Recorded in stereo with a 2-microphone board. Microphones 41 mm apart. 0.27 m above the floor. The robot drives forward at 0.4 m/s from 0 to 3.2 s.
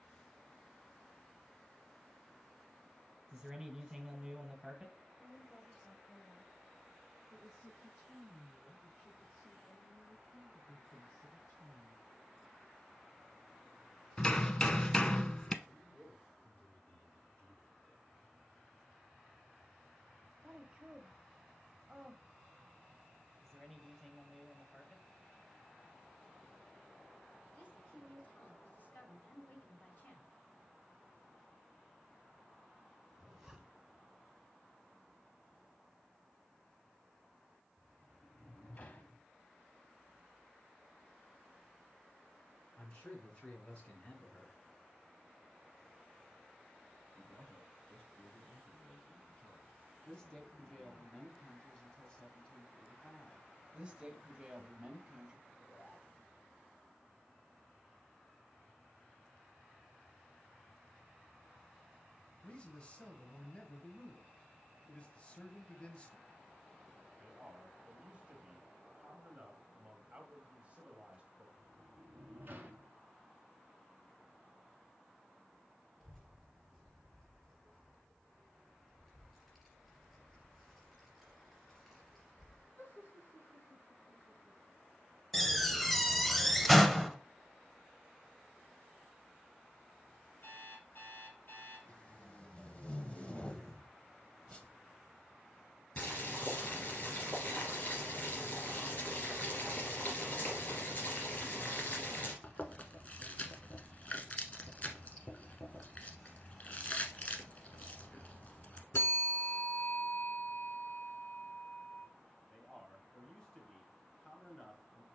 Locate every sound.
3.3 s a man speaking: 15° right (ahead or behind), 2.0 m
5.2 s a woman speaking: 35° left (ahead or behind), 1.2 m
7.3 s a woman speaking: 40° left (ahead or behind), 3 m
14.2 s hammering: 25° left (ahead or behind), 0.6 m
15.6 s a man speaking: 25° left (ahead or behind), 4.5 m
20.4 s a woman speaking: 30° right (ahead or behind), 1.2 m
23.4 s a man speaking: 5° left (ahead or behind), 1.2 m
27.6 s a woman speaking: 50° left (ahead or behind), 2.5 m
33.1 s a zipper: 15° right (ahead or behind), 0.9 m
37.8 s a sliding door: 40° left (ahead or behind), 0.7 m
42.8 s a man speaking: 30° left (ahead or behind), 3.5 m
47.1 s a man speaking: 15° left (ahead or behind), 4 m
50.0 s a woman speaking: 20° left (ahead or behind), 1.7 m
53.7 s a woman speaking: 25° right (ahead or behind), 1.4 m
55.5 s a zipper: 60° left (ahead or behind), 2.5 m
62.4 s a man speaking: 25° left (ahead or behind), 1.2 m
67.2 s a man speaking: 30° right (ahead or behind), 1.3 m
71.6 s a sliding door: 45° right (ahead or behind), 1.7 m
76.0 s a child speaking: centre (ahead or behind), 3 m
82.8 s laughter: 55° left (ahead or behind), 3 m
85.3 s a door slam: centre (ahead or behind), 0.7 m
90.4 s an alarm clock: 60° left (ahead or behind), 3.5 m
91.9 s tape being pulled: 25° left (ahead or behind), 0.8 m
96.0 s boiling: 40° left (ahead or behind), 2.5 m
102.4 s chewing: 40° left (ahead or behind), 1.0 m
108.9 s a bell: 75° left (ahead or behind), 1.2 m
112.5 s a man speaking: 15° left (ahead or behind), 1.8 m